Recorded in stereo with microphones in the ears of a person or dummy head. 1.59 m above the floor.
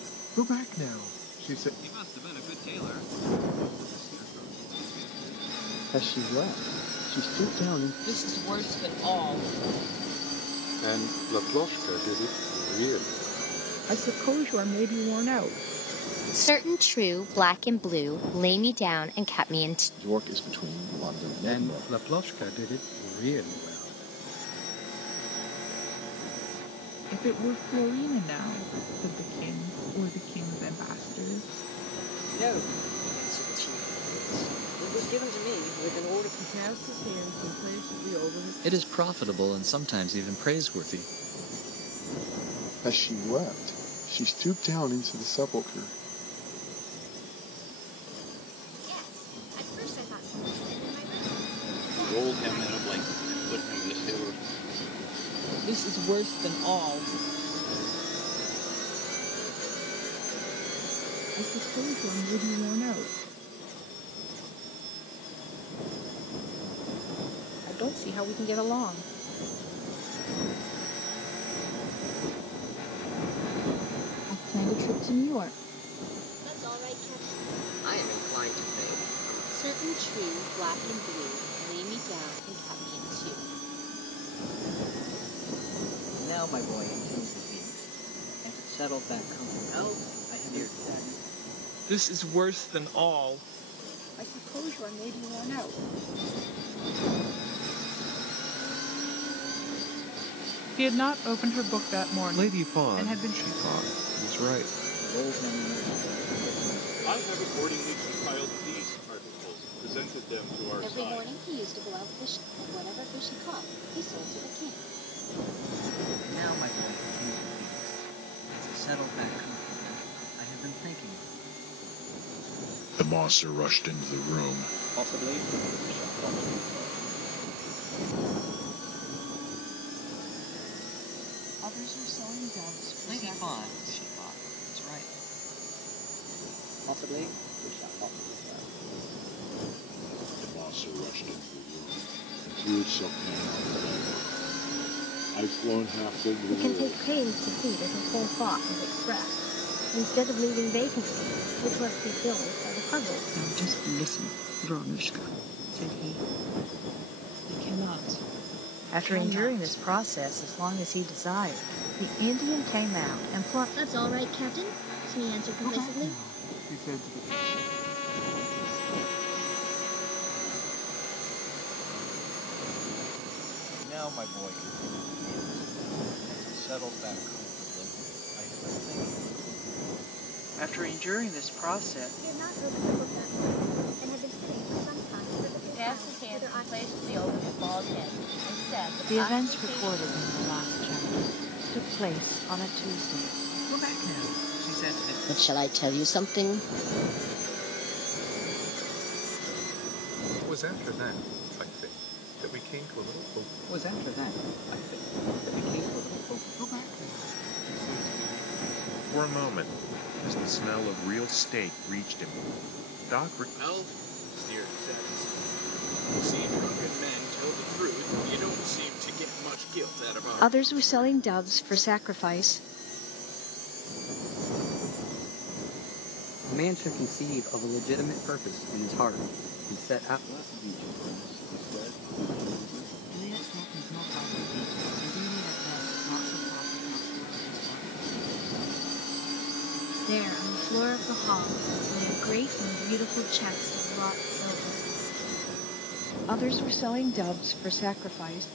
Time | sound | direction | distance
0.4 | a man speaking | 80° left | ?
1.8 | a man speaking | 65° left (ahead or behind) | ?
5.9 | a man speaking | 60° left (ahead or behind) | ?
8.1 | a woman speaking | 25° left (ahead or behind) | ?
10.8 | a man speaking | 30° left (ahead or behind) | ?
13.9 | a woman speaking | 40° right (ahead or behind) | ?
16.4 | a woman speaking | 15° left (ahead or behind) | ?
20.0 | a man speaking | 35° right (ahead or behind) | ?
21.4 | a man speaking | 75° left (ahead or behind) | ?
27.1 | a woman speaking | 75° left (ahead or behind) | ?
32.4 | a man speaking | 55° left (ahead or behind) | ?
36.4 | a woman speaking | 70° right (ahead or behind) | ?
38.6 | a man speaking | 75° right (ahead or behind) | ?
42.8 | a man speaking | 20° left (ahead or behind) | ?
48.9 | a woman speaking | 85° right | ?
52.0 | a man speaking | 5° left (ahead or behind) | ?
55.7 | a woman speaking | 40° right (ahead or behind) | ?
61.4 | a woman speaking | 65° right (ahead or behind) | ?
67.7 | a woman speaking | 30° left (ahead or behind) | ?
74.3 | a woman speaking | 20° left (ahead or behind) | ?
76.5 | a woman speaking | 40° right (ahead or behind) | ?
77.8 | a man speaking | 75° left (ahead or behind) | ?
79.5 | a woman speaking | 35° right (ahead or behind) | ?
86.2 | a man speaking | 35° left (ahead or behind) | ?
89.7 | a man speaking | 70° right (ahead or behind) | ?
91.9 | a woman speaking | 65° right (ahead or behind) | ?
94.2 | a woman speaking | 10° left (ahead or behind) | ?
100.8 | a woman speaking | centre (ahead or behind) | ?
102.3 | a man speaking | 55° right (ahead or behind) | ?
105.0 | a man speaking | 30° left (ahead or behind) | ?
107.0 | a man speaking | 35° left (ahead or behind) | ?
110.8 | a woman speaking | 30° right (ahead or behind) | ?
116.2 | a man speaking | 85° right | ?
123.0 | a man speaking | 65° left (ahead or behind) | ?
125.0 | a man speaking | 35° right (ahead or behind) | ?
131.6 | a woman speaking | 25° right (ahead or behind) | ?
133.1 | a man speaking | 5° left (ahead or behind) | ?
136.9 | a man speaking | 60° right (ahead or behind) | ?
140.4 | a man speaking | 35° left (ahead or behind) | ?
146.5 | a woman speaking | 15° left (ahead or behind) | ?
153.3 | a woman speaking | 5° right (ahead or behind) | ?
157.5 | a woman speaking | 50° right (ahead or behind) | ?
158.9 | a woman speaking | 20° right (ahead or behind) | ?
163.8 | a woman speaking | 30° right (ahead or behind) | ?
165.6 | a man speaking | 20° left (ahead or behind) | ?
167.3 | a trumpet | 35° left (ahead or behind) | ?
173.8 | a man speaking | 15° right (ahead or behind) | ?
180.6 | a woman speaking | 5° left (ahead or behind) | ?
182.2 | a woman speaking | 55° right (ahead or behind) | ?
185.6 | a woman speaking | 10° left (ahead or behind) | ?
189.1 | a woman speaking | 10° left (ahead or behind) | ?
193.7 | a man speaking | 65° left (ahead or behind) | ?
195.3 | a woman speaking | 20° left (ahead or behind) | ?
200.4 | a man speaking | 70° right (ahead or behind) | ?
203.6 | a man speaking | 35° left (ahead or behind) | ?
206.6 | a man speaking | 25° left (ahead or behind) | ?
209.1 | a man speaking | 65° left (ahead or behind) | ?
213.6 | a man speaking | 90° right | ?
220.4 | a woman speaking | 60° left (ahead or behind) | ?
226.5 | a man speaking | 60° left (ahead or behind) | ?
230.3 | a man speaking | 30° left (ahead or behind) | ?
233.1 | a woman speaking | 45° left (ahead or behind) | ?
240.1 | a woman speaking | 75° left (ahead or behind) | ?
246.3 | a woman speaking | 5° left (ahead or behind) | ?